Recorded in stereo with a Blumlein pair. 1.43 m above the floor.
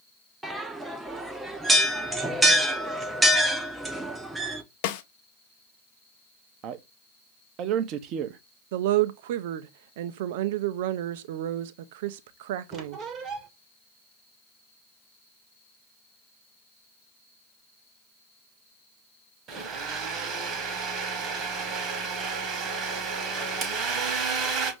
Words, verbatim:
I, I learned it here. The load quivered, and from under the runners arose a crisp crackling.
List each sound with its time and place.
0.4 s a bell: 10° right, 0.7 m
4.8 s a snare drum: 45° left, 0.7 m
6.6 s a man speaking: 35° right, 0.6 m
8.7 s a woman speaking: 50° right, 0.5 m
12.7 s a squeak: 30° right, 1.0 m
19.5 s a blender: 30° right, 1.1 m